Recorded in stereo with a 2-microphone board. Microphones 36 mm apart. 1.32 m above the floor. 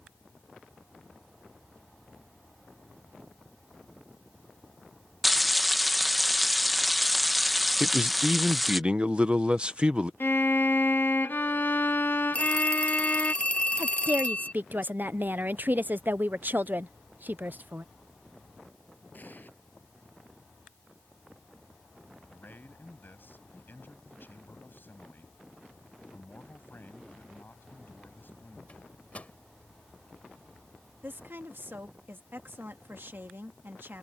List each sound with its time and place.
5.2 s frying: centre (ahead or behind)
7.8 s a man speaking: 30° right (ahead or behind)
10.2 s a violin: 75° left (ahead or behind)
12.3 s a phone ringing: 30° left (ahead or behind)
13.8 s a woman speaking: 55° right (ahead or behind)
19.1 s an explosion: 55° left (ahead or behind)
22.3 s a man speaking: 60° left (ahead or behind)
28.7 s a microwave: 35° left (ahead or behind)
31.0 s a woman speaking: 70° right (ahead or behind)